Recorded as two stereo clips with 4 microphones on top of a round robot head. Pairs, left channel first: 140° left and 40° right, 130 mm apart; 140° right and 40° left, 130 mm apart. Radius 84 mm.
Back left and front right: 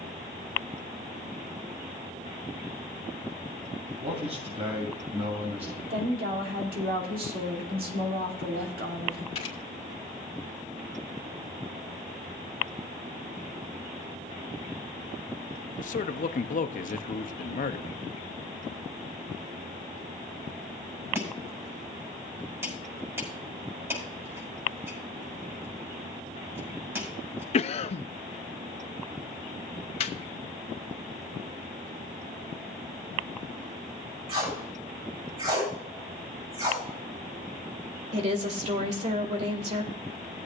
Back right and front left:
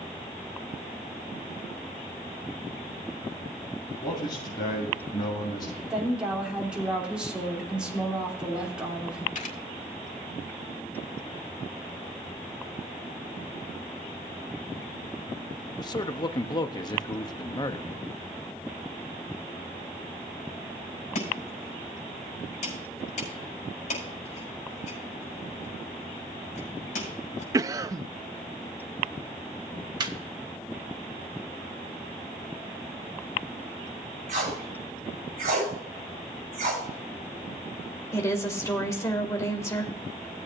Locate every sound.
4.0 s a man speaking: 80° right, 4 m
5.9 s a woman speaking: 45° right, 3 m
9.3 s a camera shutter: 170° right, 2.0 m
15.8 s a man speaking: 160° left, 0.7 m
21.1 s chopping: 110° right, 6 m
27.5 s a cough: 105° left, 0.6 m
30.0 s laughter: 95° left, 1.1 m
34.3 s tape being pulled: 10° left, 6.5 m
38.1 s a woman speaking: 75° right, 2.5 m